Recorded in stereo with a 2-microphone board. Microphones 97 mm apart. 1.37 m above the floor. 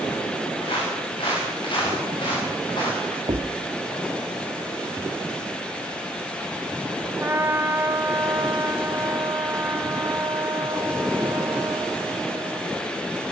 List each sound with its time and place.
0.6 s footsteps: 65° left (ahead or behind), 9 m; by 3.2 s 55° left (ahead or behind), 11.5 m
3.3 s a thud: 55° right (ahead or behind), 1.3 m
7.2 s a trumpet: 20° right (ahead or behind), 1.7 m